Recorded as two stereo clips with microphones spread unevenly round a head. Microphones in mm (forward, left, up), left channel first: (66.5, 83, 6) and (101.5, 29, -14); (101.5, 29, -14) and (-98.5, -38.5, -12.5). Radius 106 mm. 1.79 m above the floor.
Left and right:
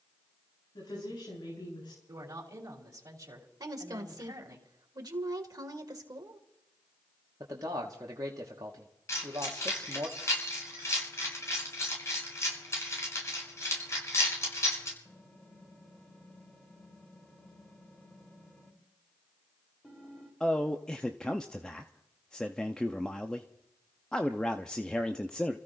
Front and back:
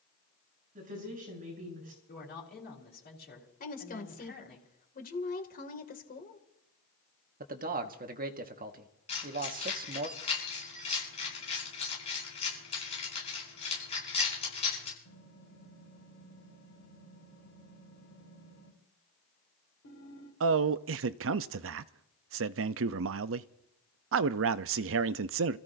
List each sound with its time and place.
0.8 s a woman speaking: 145° left, 8.5 m
2.1 s a woman speaking: 25° right, 3.5 m
3.6 s a woman speaking: 35° right, 2 m
7.4 s a man speaking: 120° right, 1.3 m
9.1 s keys jangling: 80° left, 9 m
15.1 s typing on a keyboard: 55° left, 3.5 m
20.4 s a man speaking: 165° right, 0.6 m